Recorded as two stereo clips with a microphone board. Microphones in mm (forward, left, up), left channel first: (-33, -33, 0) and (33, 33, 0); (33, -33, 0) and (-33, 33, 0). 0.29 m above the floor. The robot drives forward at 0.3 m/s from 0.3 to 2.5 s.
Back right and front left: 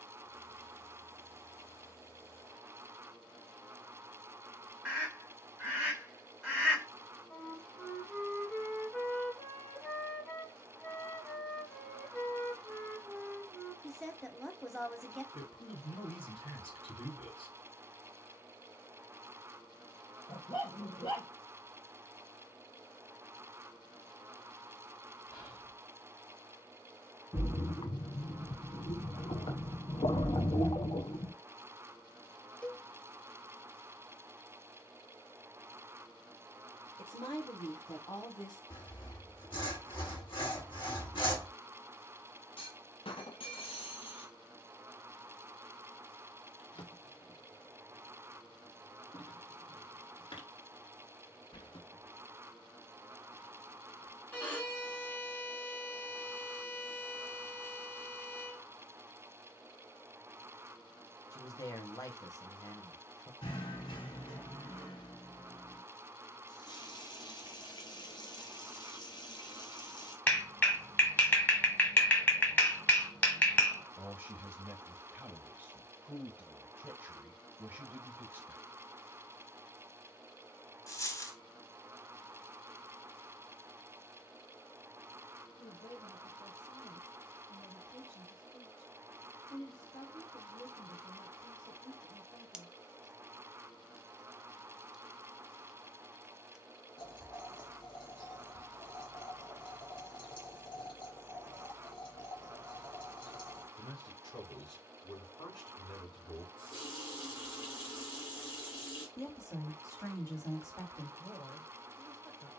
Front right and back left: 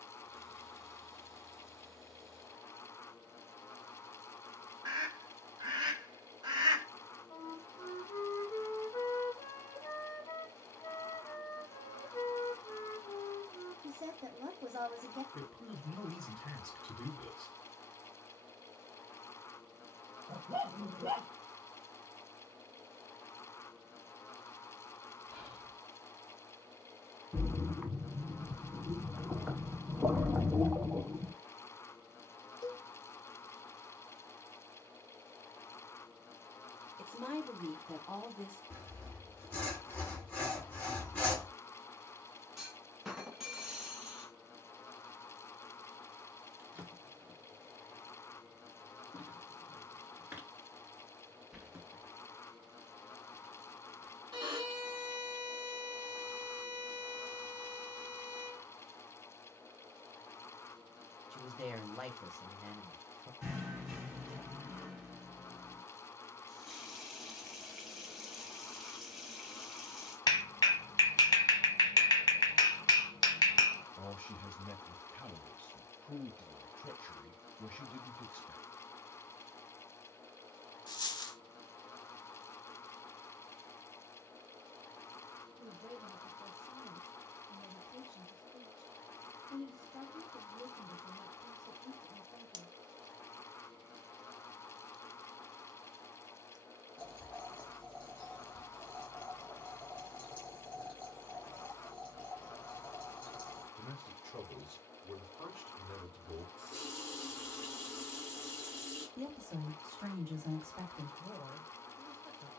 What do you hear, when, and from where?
4.8 s a scream: 135° left, 1.4 m
7.3 s a flute: 60° right, 1.3 m
13.8 s a woman speaking: 135° left, 1.2 m
15.3 s a man speaking: 125° right, 3 m
20.3 s a dog barking: 165° right, 1.6 m
25.3 s whispering: 150° right, 2 m
27.3 s a splash: 145° right, 0.8 m
32.6 s a cowbell: 60° right, 0.7 m
37.0 s a woman speaking: 115° right, 1.5 m
38.7 s sawing: 120° right, 2.5 m
42.6 s a clunk: 140° right, 1.3 m
46.6 s a drawer: 155° right, 1.4 m
51.5 s a sliding door: 140° right, 1.3 m
54.3 s a violin: 155° left, 1.5 m
61.3 s a man speaking: 140° right, 1.2 m
63.4 s knocking: 135° right, 2 m
66.5 s a running tap: 140° right, 1.1 m
70.3 s a clap: 70° right, 1.2 m
74.0 s a man speaking: 10° left, 0.9 m
80.9 s a dropped coin: 85° right, 0.7 m
85.6 s a woman speaking: 135° right, 1.2 m
92.5 s a pop: 125° left, 0.6 m
97.0 s boiling: 120° right, 2 m
103.8 s a man speaking: 105° right, 2.5 m
106.6 s a running tap: 110° right, 2 m
109.2 s a woman speaking: straight behind, 1.8 m
111.2 s a woman speaking: 100° right, 1.5 m